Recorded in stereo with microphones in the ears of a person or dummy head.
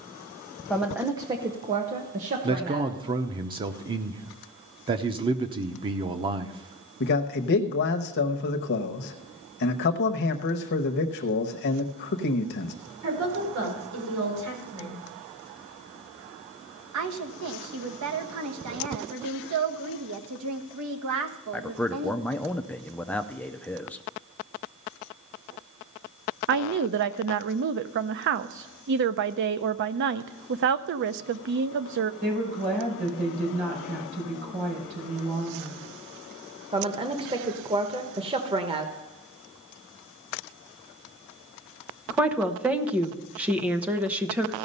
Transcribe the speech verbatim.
From an unexpected quarter, a shock Let God throw himself in you, that his liberty be your life. We got a big Gladstone for the clothes, and a couple of hampers for the victuals and the cooking utensils. Her book of books is the Old Testament. I should think she would better punish Diana for being so greedy as to drink three glassfuls. I prefer to form my own opinion without the aid of his. I knew that I could not remove it from the house, either by day or by night, without the risk of being observed. They were glad that they did not have to be quiet any longer. From an unexpected quarter, a shot rang out. Quite well, thank you, she answered as she took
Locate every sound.
0.7 s a woman speaking: centre (ahead or behind), 0.6 m; by 2.9 s 45° right (ahead or behind), 1.4 m
2.4 s a man speaking: 20° right (ahead or behind), 0.7 m
7.0 s a man speaking: 55° left (ahead or behind), 0.9 m
13.0 s a woman speaking: 85° right, 4 m
16.9 s a woman speaking: 80° right, 1.2 m
21.5 s a man speaking: centre (ahead or behind), 0.5 m
26.5 s a woman speaking: 55° right (ahead or behind), 0.6 m
32.2 s a woman speaking: 55° right (ahead or behind), 4.5 m
36.7 s a woman speaking: 20° right (ahead or behind), 0.9 m
42.1 s a woman speaking: 10° right (ahead or behind), 0.9 m